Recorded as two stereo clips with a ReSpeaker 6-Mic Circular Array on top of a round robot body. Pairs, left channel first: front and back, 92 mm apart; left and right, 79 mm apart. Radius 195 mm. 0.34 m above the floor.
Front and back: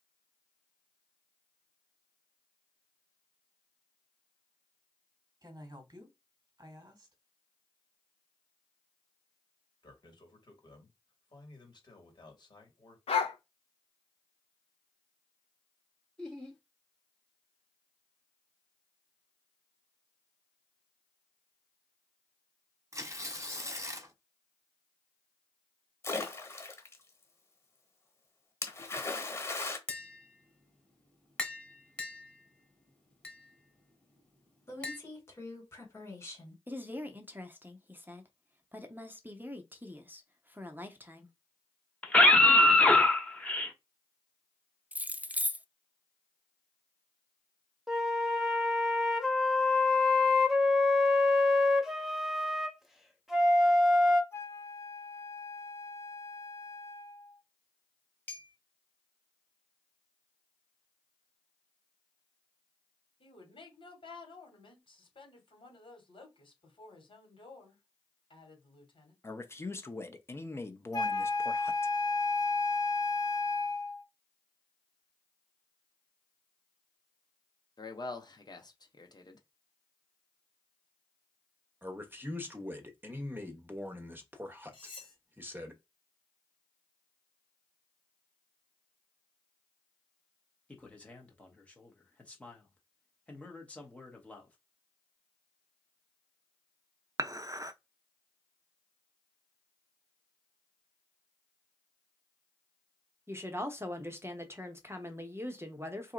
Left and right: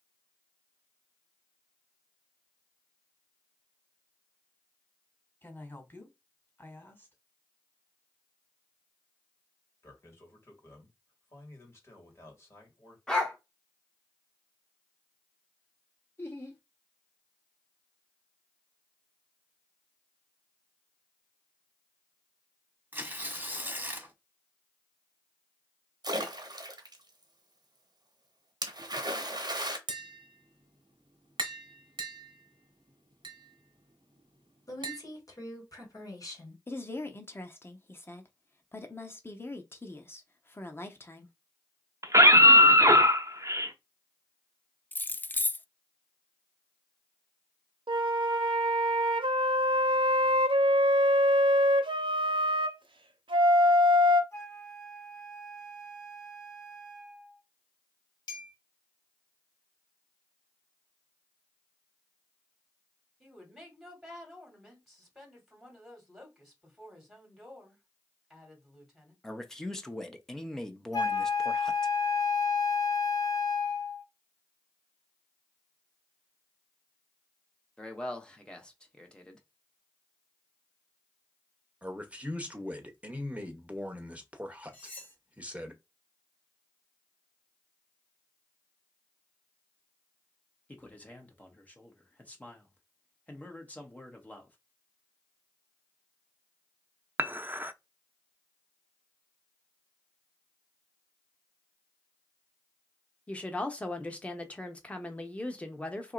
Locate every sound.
5.4 s a woman speaking: 140° left, 1.7 m
9.8 s a man speaking: 35° left, 1.8 m
13.1 s a dog barking: 5° left, 0.6 m
16.2 s laughter: 70° left, 1.6 m
22.9 s tearing paper: 145° right, 1.1 m
26.0 s a splash: 60° right, 0.9 m
29.9 s tapping: 80° right, 0.9 m
34.7 s a woman speaking: 55° left, 2.5 m
36.7 s a woman speaking: 125° left, 1.0 m
42.0 s a scream: 70° right, 1.1 m
44.9 s keys jangling: 125° left, 0.5 m
47.9 s a flute: 95° right, 0.5 m
54.3 s a flute: 50° left, 1.4 m
58.3 s a clink: 65° left, 1.1 m
63.2 s a woman speaking: straight ahead, 1.9 m
69.2 s a man speaking: 10° left, 0.8 m
70.9 s a flute: 50° left, 0.7 m
77.8 s a man speaking: 15° left, 1.1 m
81.8 s a man speaking: 140° right, 1.0 m
84.7 s cutlery clinking: 25° left, 1.4 m
90.7 s a man speaking: 55° left, 1.2 m
97.2 s dishes clattering: 145° right, 0.6 m
103.3 s a woman speaking: 150° left, 1.0 m